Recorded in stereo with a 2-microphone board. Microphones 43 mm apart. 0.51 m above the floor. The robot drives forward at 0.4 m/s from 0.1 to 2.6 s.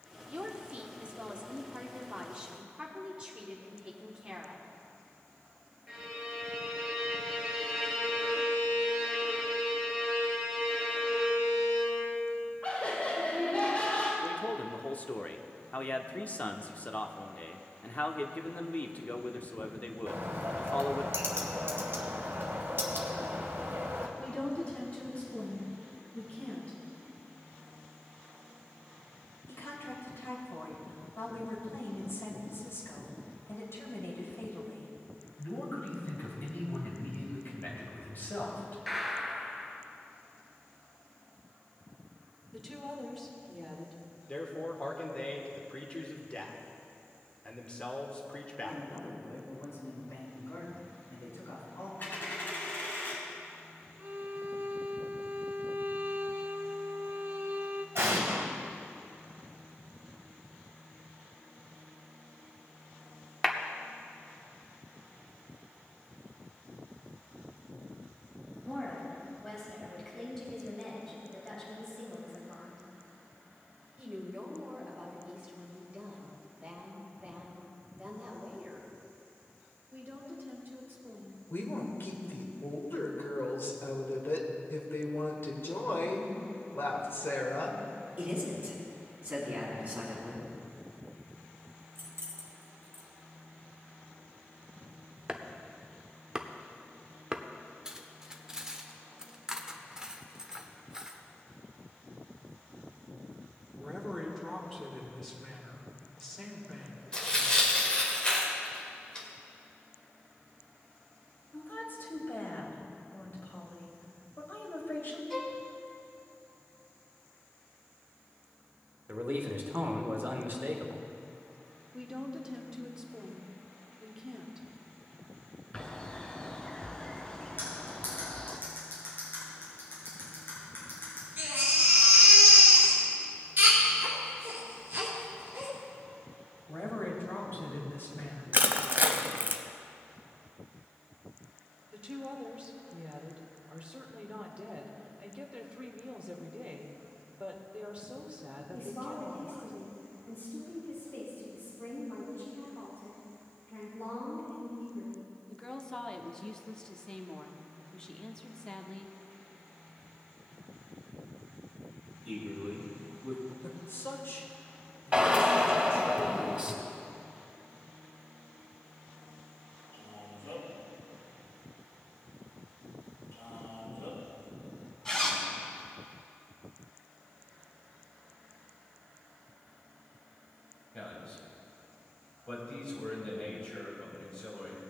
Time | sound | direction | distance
0.3 | a woman speaking | 30° right (ahead or behind) | 1.0 m
5.9 | a violin | 10° right (ahead or behind) | 2.5 m
12.6 | laughter | 30° left (ahead or behind) | 2 m
14.2 | a man speaking | 35° left (ahead or behind) | 0.7 m
20.1 | a bird | 55° right (ahead or behind) | 1.2 m
24.2 | a woman speaking | 35° left (ahead or behind) | 3.5 m
29.5 | a woman speaking | 65° left (ahead or behind) | 2.5 m
35.4 | a man speaking | 45° left (ahead or behind) | 3 m
38.9 | a gunshot | centre (ahead or behind) | 1.2 m
42.5 | a woman speaking | 5° left (ahead or behind) | 1.7 m
44.3 | a man speaking | 25° left (ahead or behind) | 1.4 m
48.6 | a man speaking | 80° left | 4 m
52.0 | a dropped coin | 45° left (ahead or behind) | 3 m
54.0 | a violin | 45° right (ahead or behind) | 0.7 m
58.0 | an explosion | 65° right (ahead or behind) | 2.0 m
63.4 | a clap | 5° left (ahead or behind) | 0.8 m
68.6 | a woman speaking | 5° left (ahead or behind) | 3 m
74.0 | a woman speaking | 25° right (ahead or behind) | 2.5 m
79.9 | a woman speaking | 50° right (ahead or behind) | 2 m
81.5 | a woman speaking | 55° left (ahead or behind) | 1.8 m
88.2 | a man speaking | 30° right (ahead or behind) | 3.5 m
92.0 | keys jangling | 75° right (ahead or behind) | 1.3 m
95.3 | chopping | 20° right (ahead or behind) | 0.7 m
97.8 | cutlery clinking | 15° right (ahead or behind) | 0.8 m
103.8 | a man speaking | 5° left (ahead or behind) | 1.9 m
107.1 | tearing paper | 20° left (ahead or behind) | 2 m
111.5 | a woman speaking | 50° left (ahead or behind) | 1.9 m
115.3 | a violin | 10° left (ahead or behind) | 1.9 m
119.1 | a man speaking | 50° right (ahead or behind) | 1.3 m
121.9 | a woman speaking | 15° right (ahead or behind) | 1.1 m
125.7 | a bird | 20° left (ahead or behind) | 1.0 m
127.6 | cutlery clinking | 50° left (ahead or behind) | 4.5 m
131.4 | a baby crying | 35° right (ahead or behind) | 3.5 m
136.7 | a man speaking | 55° left (ahead or behind) | 2.5 m
138.5 | crushing | 45° right (ahead or behind) | 0.7 m
141.9 | a woman speaking | 25° right (ahead or behind) | 1.3 m
148.7 | a woman speaking | 55° left (ahead or behind) | 3.5 m
155.5 | a woman speaking | 15° left (ahead or behind) | 0.8 m
162.2 | a man speaking | 10° right (ahead or behind) | 4 m
163.6 | a man speaking | 60° left (ahead or behind) | 1.7 m
165.1 | a drill | 30° right (ahead or behind) | 2 m
169.9 | a man speaking | 70° left (ahead or behind) | 4 m
175.1 | a zipper | 15° left (ahead or behind) | 1.9 m
180.9 | a man speaking | 25° left (ahead or behind) | 3.5 m